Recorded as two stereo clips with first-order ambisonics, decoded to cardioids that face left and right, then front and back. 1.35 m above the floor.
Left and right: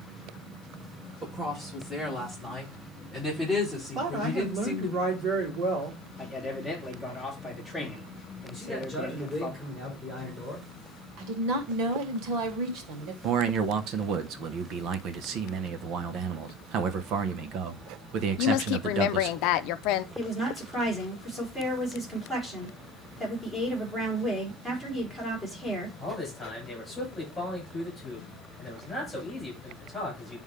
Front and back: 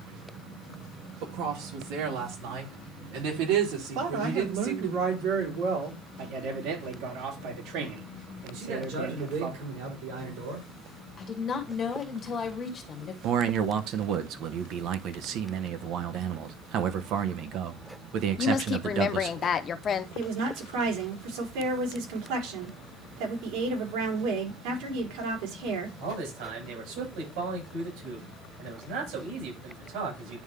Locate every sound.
1.2 s a woman speaking: 160° right, 2.5 m; by 5.0 s straight behind, 4 m
4.0 s a woman speaking: 155° right, 3.5 m
6.2 s a man speaking: 170° right, 3 m
8.5 s a man speaking: 175° right, 6 m
11.2 s a woman speaking: 65° right, 2 m
13.2 s a man speaking: 135° right, 1.0 m
18.4 s a woman speaking: 60° left, 0.6 m
20.1 s a woman speaking: 175° right, 4 m
26.0 s a man speaking: 175° left, 5.5 m